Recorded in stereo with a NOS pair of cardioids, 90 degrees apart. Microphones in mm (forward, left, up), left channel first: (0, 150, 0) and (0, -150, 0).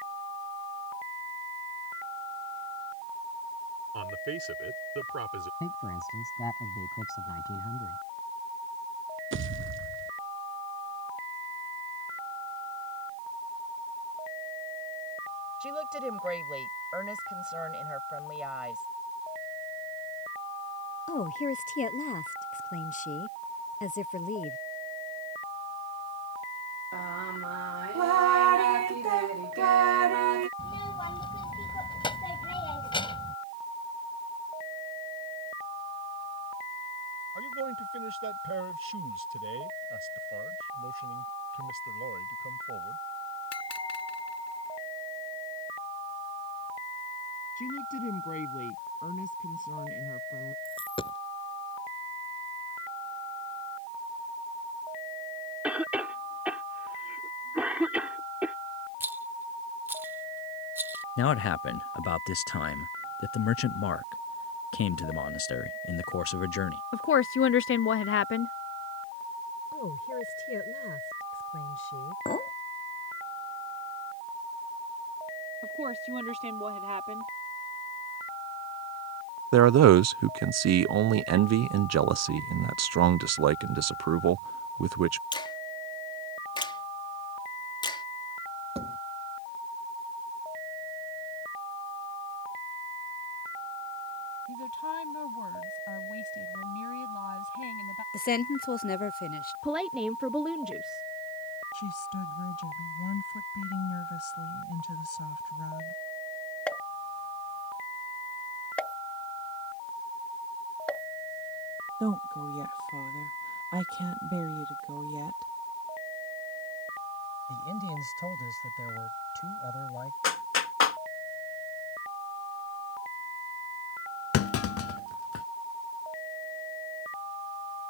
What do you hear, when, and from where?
3.9 s a man speaking: 50° right
5.6 s a man speaking: 10° left
9.3 s a pop: 40° right
15.6 s a woman speaking: 5° right
21.1 s a woman speaking: 25° left
26.9 s singing: 60° right
30.6 s a child speaking: 15° left
37.4 s a man speaking: 45° right
43.5 s a bell: 60° left
47.6 s a woman speaking: 25° left
50.6 s a dropped coin: 15° left
55.6 s a cough: 5° right
59.0 s a rattle: 5° right
61.2 s a man speaking: 50° left
66.9 s a woman speaking: 45° left
69.7 s a woman speaking: 45° left
72.2 s a clink: 25° left
75.6 s a woman speaking: 20° right
79.5 s a man speaking: 60° right
85.3 s a finger snap: 15° left
88.8 s a thud: 20° right
94.5 s a woman speaking: 70° left
98.1 s a woman speaking: 30° left
99.6 s a woman speaking: 5° right
101.7 s a woman speaking: 50° left
106.7 s a pop: 5° left
112.0 s a woman speaking: 15° right
117.5 s a man speaking: 10° left
120.2 s a clap: 45° left
124.3 s a clunk: 50° left